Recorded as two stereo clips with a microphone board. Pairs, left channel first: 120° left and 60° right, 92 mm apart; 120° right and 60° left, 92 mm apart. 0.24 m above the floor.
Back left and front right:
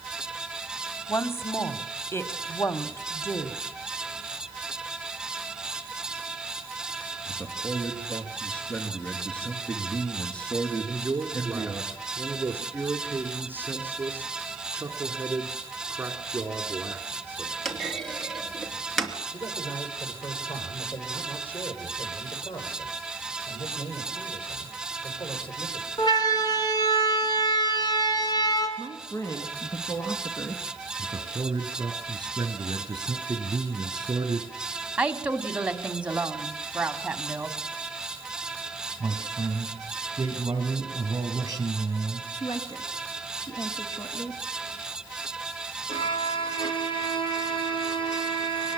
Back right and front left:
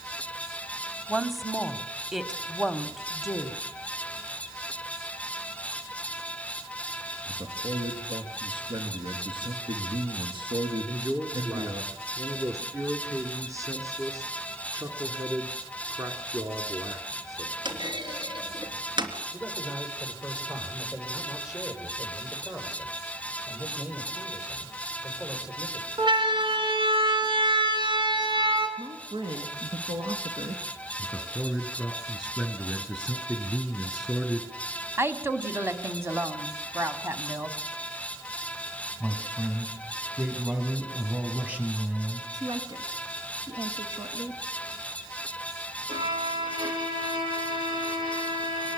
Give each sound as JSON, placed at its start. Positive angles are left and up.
{"t": 1.1, "sound": "a woman speaking", "azimuth_deg": 145, "distance_m": 1.3}
{"t": 7.3, "sound": "a man speaking", "azimuth_deg": 40, "distance_m": 4.0}
{"t": 10.9, "sound": "a man speaking", "azimuth_deg": 5, "distance_m": 3.0}
{"t": 17.6, "sound": "a clunk", "azimuth_deg": 35, "distance_m": 3.0}
{"t": 19.3, "sound": "a man speaking", "azimuth_deg": 140, "distance_m": 9.5}
{"t": 26.0, "sound": "a siren", "azimuth_deg": 85, "distance_m": 4.0}
{"t": 28.8, "sound": "a man speaking", "azimuth_deg": 60, "distance_m": 3.0}
{"t": 31.0, "sound": "a man speaking", "azimuth_deg": -25, "distance_m": 3.5}
{"t": 35.0, "sound": "a woman speaking", "azimuth_deg": 10, "distance_m": 2.0}
{"t": 39.0, "sound": "a man speaking", "azimuth_deg": -15, "distance_m": 5.0}
{"t": 42.3, "sound": "a woman speaking", "azimuth_deg": 95, "distance_m": 2.5}
{"t": 45.9, "sound": "a violin", "azimuth_deg": 95, "distance_m": 4.0}